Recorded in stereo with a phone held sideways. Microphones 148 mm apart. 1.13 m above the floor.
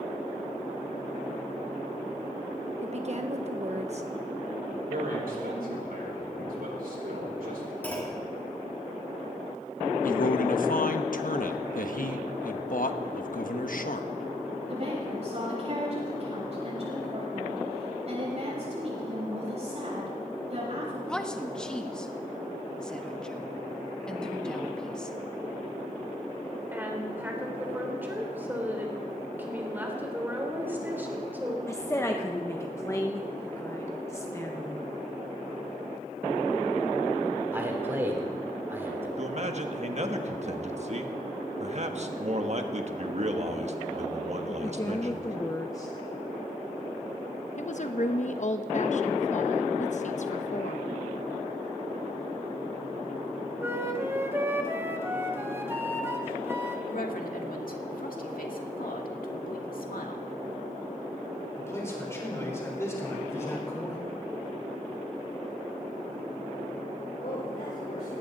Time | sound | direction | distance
2.8 | a woman speaking | 50° right (ahead or behind) | 1.0 m
4.9 | a man speaking | 80° right | 5 m
7.8 | a clunk | 10° left (ahead or behind) | 3 m
10.0 | a man speaking | 70° left (ahead or behind) | 1.1 m
14.7 | a woman speaking | 45° right (ahead or behind) | 7.5 m
21.1 | a woman speaking | 5° left (ahead or behind) | 1.5 m
26.7 | a woman speaking | 15° right (ahead or behind) | 3.5 m
31.7 | a woman speaking | 20° left (ahead or behind) | 1.1 m
37.5 | a man speaking | 15° right (ahead or behind) | 3 m
39.2 | a man speaking | 50° right (ahead or behind) | 1.4 m
44.5 | a woman speaking | 20° left (ahead or behind) | 0.8 m
47.6 | a woman speaking | 55° left (ahead or behind) | 1.1 m
53.6 | a flute | 15° right (ahead or behind) | 1.7 m
56.9 | a woman speaking | 75° left (ahead or behind) | 2 m
61.6 | a man speaking | 20° left (ahead or behind) | 4.5 m
67.2 | a woman speaking | 65° left (ahead or behind) | 4 m